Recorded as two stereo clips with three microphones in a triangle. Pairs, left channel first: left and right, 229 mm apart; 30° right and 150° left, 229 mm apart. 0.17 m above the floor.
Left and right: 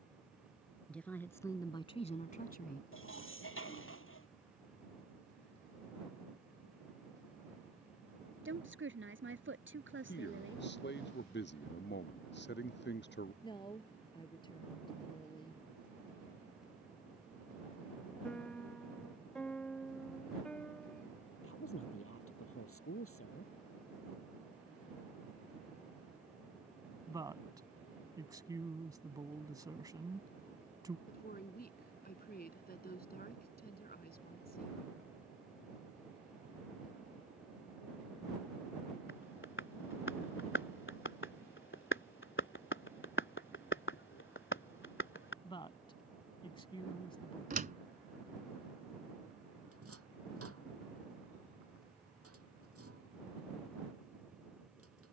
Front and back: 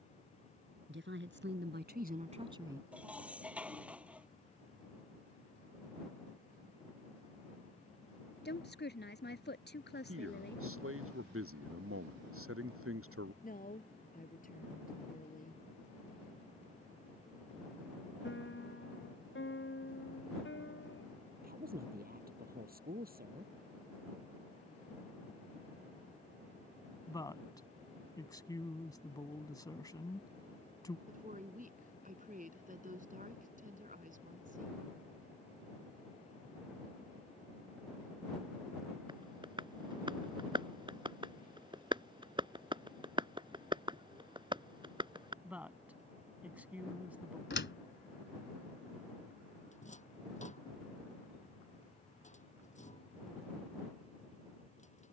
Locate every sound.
0.9 s a woman speaking: 175° left; by 2.8 s 75° left
2.9 s dishes clattering: 65° left
8.4 s a woman speaking: 65° right
10.1 s a man speaking: 130° left
13.4 s a woman speaking: 20° left
18.2 s a piano: 5° left
21.4 s a woman speaking: 100° left
27.1 s a woman speaking: 60° right
31.1 s a woman speaking: 115° left
39.1 s tapping: 85° left
45.4 s a woman speaking: 80° left
47.5 s a door slam: 45° right
49.7 s a cupboard door: 90° right